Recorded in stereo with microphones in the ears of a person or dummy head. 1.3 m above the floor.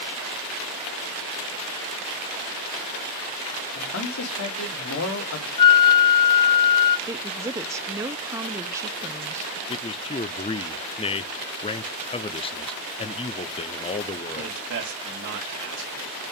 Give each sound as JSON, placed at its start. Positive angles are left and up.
{"t": 3.8, "sound": "a man speaking", "side_deg": 65, "distance_m": 2.5}
{"t": 5.6, "sound": "a flute", "side_deg": 25, "distance_m": 0.5}
{"t": 7.1, "sound": "a woman speaking", "side_deg": -15, "distance_m": 0.7}
{"t": 9.7, "sound": "a man speaking", "side_deg": 25, "distance_m": 0.6}
{"t": 14.3, "sound": "a man speaking", "side_deg": -60, "distance_m": 2.5}